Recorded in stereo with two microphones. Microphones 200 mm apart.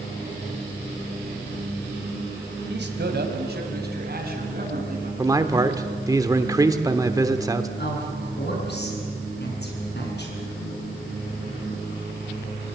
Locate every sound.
2.7 s a man speaking: 60° right (ahead or behind), 2.5 m; by 5.1 s 50° right (ahead or behind), 5 m
5.2 s a man speaking: 15° right (ahead or behind), 1.0 m
7.8 s a woman speaking: 60° left (ahead or behind), 5.5 m